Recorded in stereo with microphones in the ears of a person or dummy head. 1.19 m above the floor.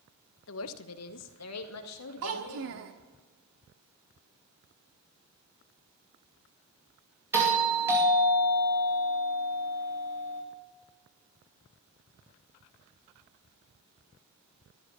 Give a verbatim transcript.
The worst of it is, there ain't much show to do.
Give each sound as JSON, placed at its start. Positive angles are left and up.
{"t": 0.5, "sound": "a woman speaking", "side_deg": 60, "distance_m": 0.9}
{"t": 2.2, "sound": "a child speaking", "side_deg": -60, "distance_m": 0.9}
{"t": 7.3, "sound": "a doorbell", "side_deg": -15, "distance_m": 3.5}